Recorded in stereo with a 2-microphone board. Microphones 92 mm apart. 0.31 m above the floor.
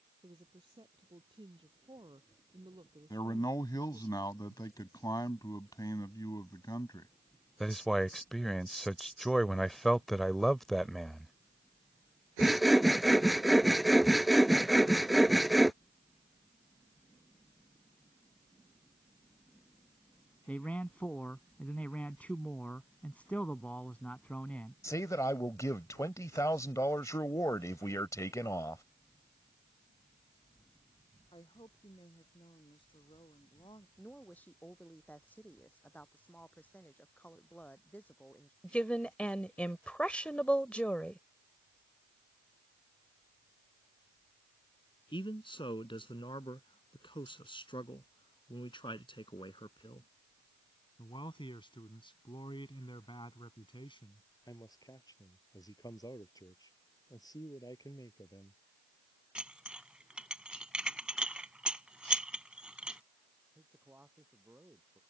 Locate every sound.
0.2 s a woman speaking: 60° right (ahead or behind)
3.1 s a man speaking: 45° left (ahead or behind)
7.6 s a man speaking: 5° left (ahead or behind)
12.4 s sawing: centre (ahead or behind)
20.5 s a man speaking: 15° left (ahead or behind)
24.8 s a man speaking: 35° left (ahead or behind)
31.3 s a woman speaking: 65° left (ahead or behind)
34.0 s a woman speaking: 15° left (ahead or behind)
38.6 s a woman speaking: 15° left (ahead or behind)
45.1 s a man speaking: 60° left (ahead or behind)
51.0 s a man speaking: 65° left (ahead or behind)
54.5 s a man speaking: 40° left (ahead or behind)
59.4 s dishes clattering: 10° right (ahead or behind)
63.5 s a man speaking: 20° right (ahead or behind)